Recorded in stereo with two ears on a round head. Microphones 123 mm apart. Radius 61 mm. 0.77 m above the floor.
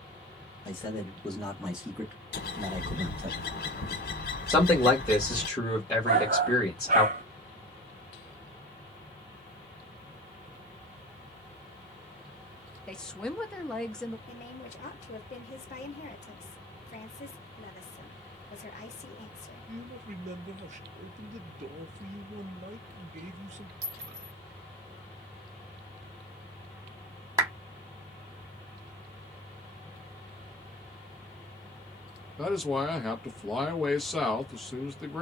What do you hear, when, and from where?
0.7 s a man speaking: 20° left (ahead or behind), 1.1 m; by 3.3 s 45° right (ahead or behind), 1.3 m
2.3 s a bird: 85° left, 1.0 m
4.5 s a man speaking: 15° left (ahead or behind), 1.4 m
6.0 s a shout: 60° right (ahead or behind), 0.7 m
12.9 s a woman speaking: 5° left (ahead or behind), 0.6 m
14.3 s a woman speaking: 50° left (ahead or behind), 1.0 m
19.7 s a man speaking: 55° right (ahead or behind), 0.7 m
23.8 s a clink: 25° right (ahead or behind), 0.8 m
27.4 s a clap: 20° right (ahead or behind), 1.0 m
32.4 s a man speaking: centre (ahead or behind), 0.7 m